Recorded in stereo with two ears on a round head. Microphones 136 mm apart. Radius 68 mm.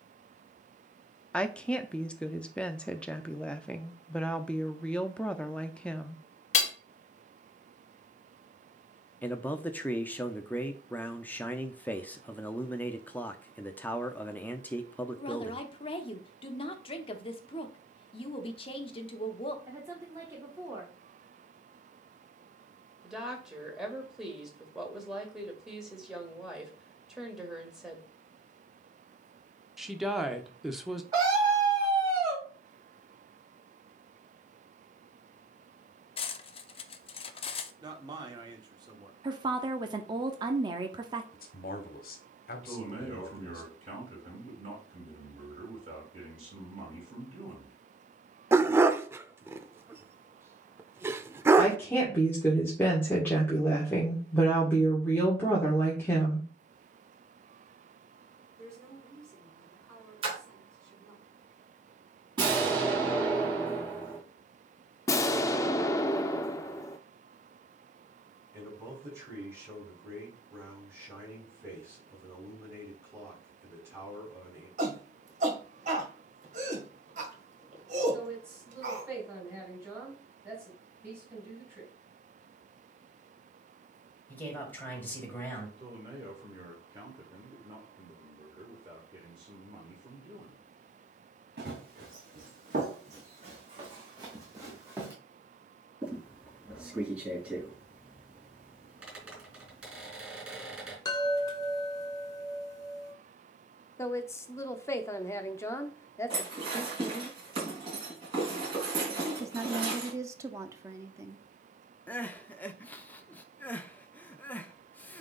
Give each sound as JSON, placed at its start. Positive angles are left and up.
{"t": 1.3, "sound": "a woman speaking", "side_deg": 5, "distance_m": 0.6}
{"t": 6.5, "sound": "hammering", "side_deg": 50, "distance_m": 1.2}
{"t": 9.2, "sound": "a man speaking", "side_deg": 10, "distance_m": 0.7}
{"t": 15.2, "sound": "a woman speaking", "side_deg": 35, "distance_m": 1.1}
{"t": 19.7, "sound": "a woman speaking", "side_deg": -20, "distance_m": 1.4}
{"t": 23.0, "sound": "a woman speaking", "side_deg": -5, "distance_m": 1.8}
{"t": 29.8, "sound": "a woman speaking", "side_deg": 0, "distance_m": 0.9}
{"t": 31.1, "sound": "a scream", "side_deg": -25, "distance_m": 5.0}
{"t": 36.2, "sound": "cutlery clinking", "side_deg": 40, "distance_m": 0.6}
{"t": 37.8, "sound": "a man speaking", "side_deg": -25, "distance_m": 1.3}
{"t": 39.2, "sound": "a woman speaking", "side_deg": -30, "distance_m": 0.8}
{"t": 41.3, "sound": "a man speaking", "side_deg": 65, "distance_m": 1.4}
{"t": 42.6, "sound": "a man speaking", "side_deg": -40, "distance_m": 5.5}
{"t": 48.5, "sound": "a dog barking", "side_deg": -15, "distance_m": 0.5}
{"t": 51.6, "sound": "a woman speaking", "side_deg": 15, "distance_m": 1.7}
{"t": 58.6, "sound": "a woman speaking", "side_deg": -20, "distance_m": 5.0}
{"t": 60.2, "sound": "a splash", "side_deg": -40, "distance_m": 2.0}
{"t": 62.4, "sound": "an explosion", "side_deg": -30, "distance_m": 5.5}
{"t": 65.1, "sound": "an explosion", "side_deg": 20, "distance_m": 0.5}
{"t": 68.5, "sound": "a man speaking", "side_deg": -20, "distance_m": 4.0}
{"t": 74.8, "sound": "a shout", "side_deg": -50, "distance_m": 2.5}
{"t": 78.1, "sound": "a woman speaking", "side_deg": -15, "distance_m": 5.0}
{"t": 84.3, "sound": "a man speaking", "side_deg": 15, "distance_m": 3.5}
{"t": 85.8, "sound": "a man speaking", "side_deg": -30, "distance_m": 1.9}
{"t": 91.6, "sound": "running footsteps", "side_deg": -65, "distance_m": 3.0}
{"t": 96.0, "sound": "a squeak", "side_deg": -10, "distance_m": 5.0}
{"t": 101.0, "sound": "a chime", "side_deg": 25, "distance_m": 1.5}
{"t": 104.0, "sound": "a woman speaking", "side_deg": 20, "distance_m": 0.9}
{"t": 106.3, "sound": "dishes clattering", "side_deg": -35, "distance_m": 4.5}
{"t": 109.2, "sound": "a woman speaking", "side_deg": -20, "distance_m": 0.7}
{"t": 112.1, "sound": "crying", "side_deg": 10, "distance_m": 0.6}